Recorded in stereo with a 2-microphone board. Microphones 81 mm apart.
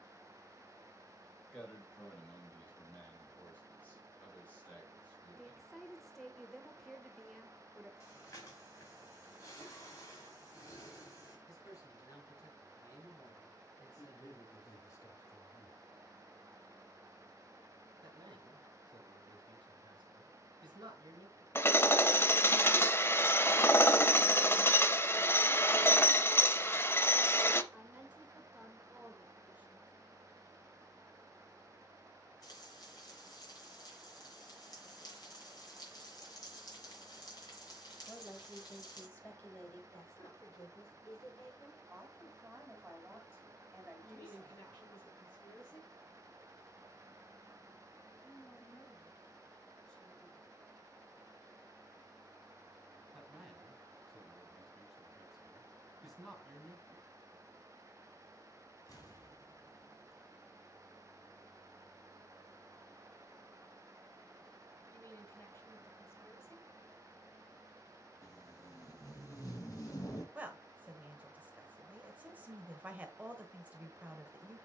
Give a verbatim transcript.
Scattered thrown among these were men and horses, others staggered screaming. The excited state you then appeared to be in would have... This person is now protected. Name and number. It's a really ridiculous stuff to me. That name, said the little creature passively, is not your nickname. I mentally confirmed all the information. Don't make me think he's speculating. That's not forgiveness, is it, Nathan? I can crime if I want to, and I do. You mean in connection with the conspiracy? You know the other one. Should it be? That man, said the little creature fixedly, is not your nickname. You mean in connection with the conspiracy? Well, said the angel disgustedly, it seems to me that if I had all the things to be proud of that you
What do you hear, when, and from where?
1.5 s a man speaking: 10° left (ahead or behind), 1.8 m; by 5.7 s 25° left (ahead or behind), 5 m
5.3 s a woman speaking: centre (ahead or behind), 1.1 m
8.0 s breathing: 40° left (ahead or behind), 2.5 m
11.5 s a man speaking: 45° left (ahead or behind), 2 m
14.0 s a man speaking: 30° left (ahead or behind), 1.2 m
18.0 s a man speaking: 70° right (ahead or behind), 2.5 m
21.6 s hammering: 30° left (ahead or behind), 0.5 m
27.7 s a woman speaking: 20° right (ahead or behind), 1.4 m
32.4 s frying: 55° left (ahead or behind), 4 m
38.1 s a woman speaking: 10° left (ahead or behind), 1.6 m
39.9 s a woman speaking: 45° left (ahead or behind), 4.5 m
41.9 s a woman speaking: 20° right (ahead or behind), 2.5 m
44.0 s a woman speaking: 15° left (ahead or behind), 3.5 m
48.2 s a woman speaking: 10° left (ahead or behind), 3.5 m
53.1 s a man speaking: centre (ahead or behind), 2.5 m
58.9 s an explosion: 45° left (ahead or behind), 1.8 m
64.9 s a woman speaking: 30° left (ahead or behind), 1.3 m
68.2 s tape being pulled: 45° left (ahead or behind), 1.4 m
70.3 s a woman speaking: 20° right (ahead or behind), 1.3 m